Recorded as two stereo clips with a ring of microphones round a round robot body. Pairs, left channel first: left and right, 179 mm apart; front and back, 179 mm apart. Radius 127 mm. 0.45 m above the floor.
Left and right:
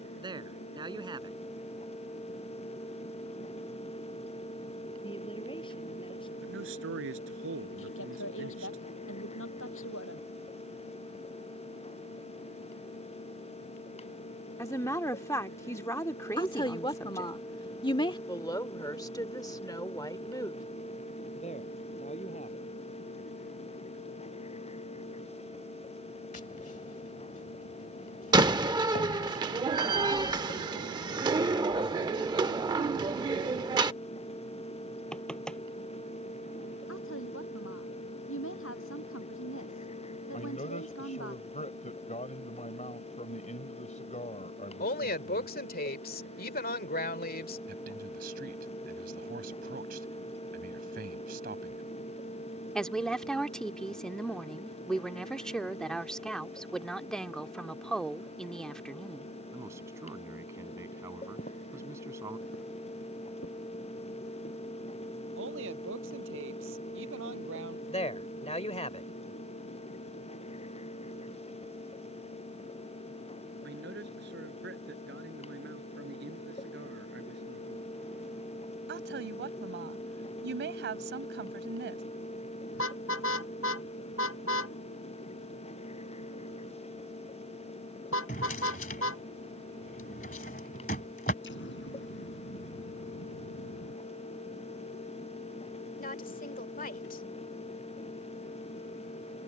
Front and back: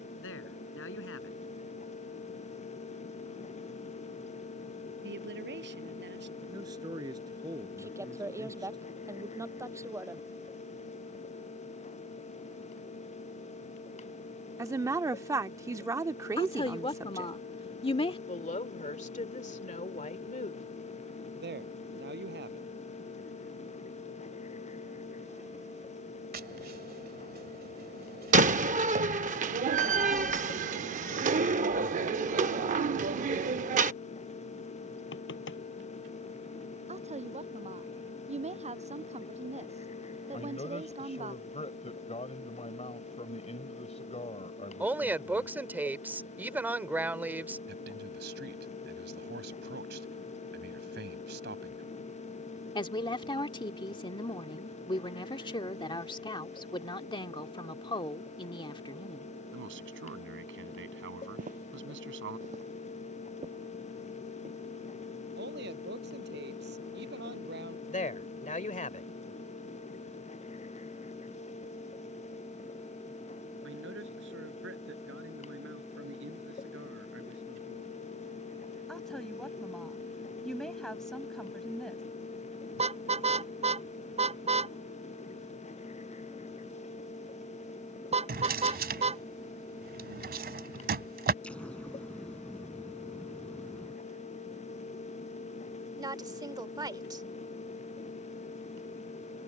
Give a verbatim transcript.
There, now you have it. The alliteration matched. But no story is told. She kept her ears back and would not touch the water. As a matter of fact, he's rather crazy. I'll tell you what, Mama. You may. Below her stood the snow white moon. There, now you have it. I'll tell you what, Mama. You may have some comfort in this. That I when noticed a sort of grit that got into my mouth from the end of the cigar. Only at books and tapes, even on ground leaves. Stepped into the street, and as the horse approached, I made a feint of stopping him. As we left our teepees in the morning, we were never sure that our scalps would not dangle from a pole in the afternoon. The most extraordinary candidate, however, was Mister Solomon. Only at books and tapes, even on ground. There, now you have it. Some comfort in this. Not a single bite.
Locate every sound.
0.2 s a man speaking: 25° right
5.0 s a woman speaking: 160° left
6.4 s a man speaking: 105° right
7.8 s a woman speaking: 105° left
14.6 s a woman speaking: 135° left
16.4 s a woman speaking: 40° left
18.3 s a woman speaking: 30° left
21.4 s a man speaking: 155° left
26.3 s tapping: 150° left
28.3 s a door slam: 150° right
35.1 s knocking: 5° left
36.9 s a woman speaking: 130° left
40.3 s a man speaking: 50° left
44.8 s a woman speaking: 100° left
47.7 s a man speaking: 140° right
52.8 s a woman speaking: 10° left
59.5 s a man speaking: 170° right
61.4 s footsteps: 145° left; by 64.6 s 125° left
65.4 s a woman speaking: 130° right
67.9 s a man speaking: 40° left
73.6 s a man speaking: 140° right
78.9 s a woman speaking: 90° right
82.7 s a car horn: 125° left
88.3 s a drawer: 150° left
91.4 s an explosion: 85° left
96.0 s a woman speaking: 120° left